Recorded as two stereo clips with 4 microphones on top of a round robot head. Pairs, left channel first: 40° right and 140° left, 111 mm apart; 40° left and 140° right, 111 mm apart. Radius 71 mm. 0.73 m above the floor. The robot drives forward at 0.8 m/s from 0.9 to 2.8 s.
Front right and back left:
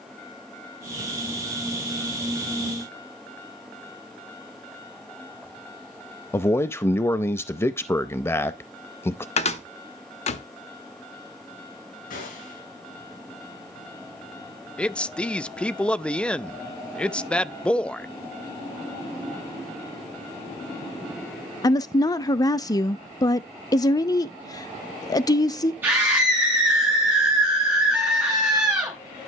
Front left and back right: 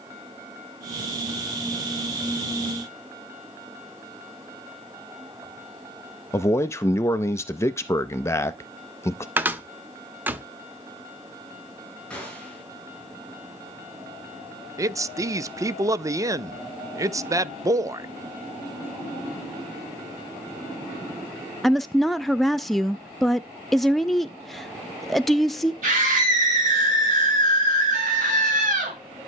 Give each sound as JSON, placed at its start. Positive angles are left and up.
{"t": 6.3, "sound": "a man speaking", "azimuth_deg": 5, "distance_m": 0.7}
{"t": 9.4, "sound": "a cupboard door", "azimuth_deg": -70, "distance_m": 0.9}
{"t": 12.1, "sound": "a gunshot", "azimuth_deg": -45, "distance_m": 4.5}
{"t": 14.8, "sound": "a man speaking", "azimuth_deg": -115, "distance_m": 0.6}
{"t": 21.6, "sound": "a woman speaking", "azimuth_deg": -50, "distance_m": 0.5}
{"t": 25.8, "sound": "a scream", "azimuth_deg": -145, "distance_m": 2.0}